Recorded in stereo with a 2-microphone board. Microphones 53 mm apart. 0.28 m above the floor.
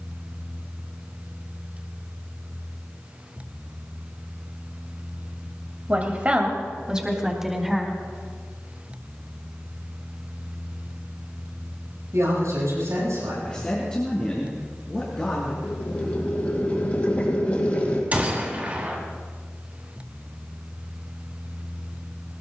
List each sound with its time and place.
5.9 s a woman speaking: 35° right (ahead or behind), 1.7 m; by 8.0 s centre (ahead or behind), 3 m
12.1 s a man speaking: 80° right, 8.5 m
13.4 s a man speaking: 15° left (ahead or behind), 3 m
15.6 s boiling: 25° left (ahead or behind), 4 m
18.1 s a gunshot: 30° right (ahead or behind), 2.5 m